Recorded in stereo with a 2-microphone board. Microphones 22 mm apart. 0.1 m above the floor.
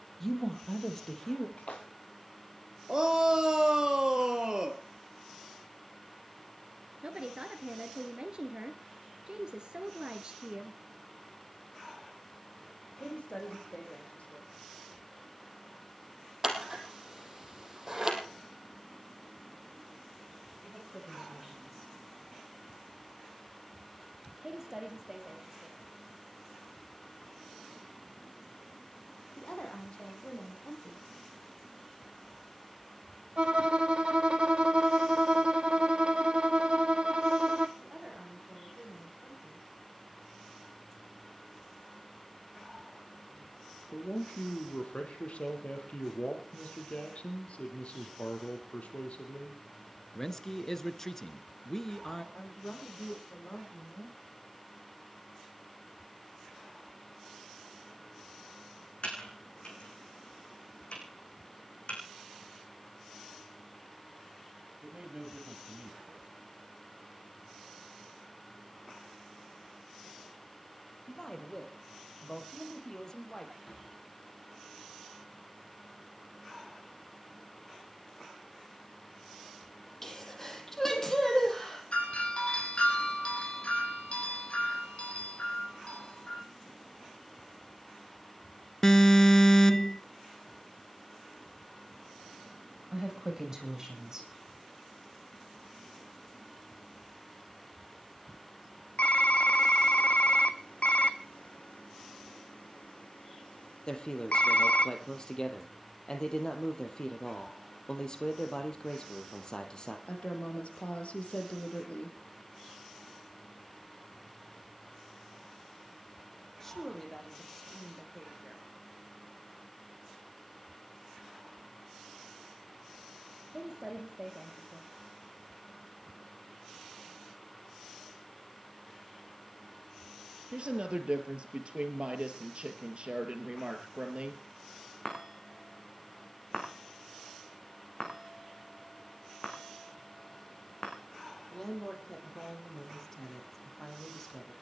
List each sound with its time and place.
0.2 s a woman speaking: 5° left (ahead or behind), 3 m; by 1.5 s 20° left (ahead or behind), 2.5 m
1.6 s a splash: 65° left (ahead or behind), 3 m
2.9 s a shout: 30° right (ahead or behind), 2 m
7.0 s a woman speaking: 40° right (ahead or behind), 1.6 m
13.0 s a woman speaking: 65° left (ahead or behind), 4.5 m
16.4 s scissors: 20° right (ahead or behind), 3.5 m
20.6 s a woman speaking: centre (ahead or behind), 9.5 m
24.4 s a woman speaking: 20° right (ahead or behind), 3.5 m
29.4 s a woman speaking: 60° left (ahead or behind), 4.5 m
33.4 s a violin: 50° right (ahead or behind), 1.0 m
37.8 s a woman speaking: 10° right (ahead or behind), 8.5 m
43.9 s a man speaking: 65° left (ahead or behind), 4 m
50.1 s a man speaking: 20° left (ahead or behind), 1.1 m
52.3 s a woman speaking: 55° left (ahead or behind), 6.5 m
59.0 s typing on a keyboard: 60° left (ahead or behind), 6 m
64.8 s a man speaking: 55° right (ahead or behind), 3 m
71.1 s a man speaking: 25° left (ahead or behind), 3 m
73.7 s a drawer: 15° left (ahead or behind), 7.5 m
80.0 s a sneeze: 20° left (ahead or behind), 4 m
81.9 s a doorbell: 55° left (ahead or behind), 6 m
88.8 s an alarm: 25° left (ahead or behind), 0.8 m
92.9 s a woman speaking: 30° right (ahead or behind), 4 m
99.0 s typing on a keyboard: 80° left, 1.1 m
103.9 s a man speaking: 35° left (ahead or behind), 3 m
110.1 s a woman speaking: 70° left (ahead or behind), 4 m
116.6 s a woman speaking: 15° left (ahead or behind), 4 m
123.5 s a woman speaking: 25° right (ahead or behind), 3 m
130.5 s a woman speaking: 55° right (ahead or behind), 2.5 m
135.1 s a chime: 35° left (ahead or behind), 5.5 m
141.5 s a woman speaking: 20° left (ahead or behind), 5.5 m